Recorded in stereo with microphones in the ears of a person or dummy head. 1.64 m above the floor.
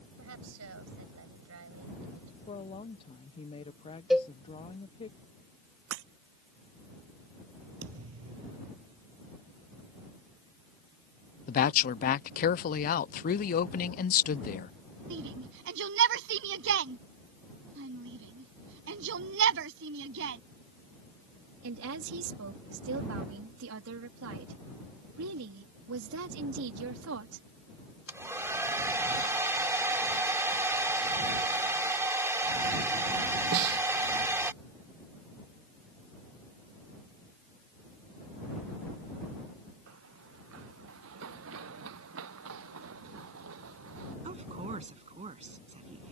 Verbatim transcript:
Perhaps so, said Letty dryly. For a long time he made a practice of drawing a picture. The bachelor backed carefully out through the opening and stood there. Leaving, and you'll never see me again! I'm leaving, and you'll never see me again! And as he spoke, still bowing, the other replied, Really? Was that indeed your thought? Of course, of course, said he.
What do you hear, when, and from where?
0.2 s a woman speaking: 85° right; by 2.4 s 80° right
2.5 s a woman speaking: 30° left (ahead or behind)
4.1 s a cowbell: centre (ahead or behind)
5.9 s breaking glass: 75° right (ahead or behind)
7.8 s a thud: 85° right
11.5 s a woman speaking: 50° left (ahead or behind)
15.1 s a shout: 65° right (ahead or behind)
21.6 s a woman speaking: 80° right
28.1 s a hair dryer: 15° right (ahead or behind)
33.5 s a snare drum: 80° right
39.9 s running footsteps: 70° right (ahead or behind); by 44.1 s 75° right (ahead or behind)
44.2 s a woman speaking: 35° right (ahead or behind)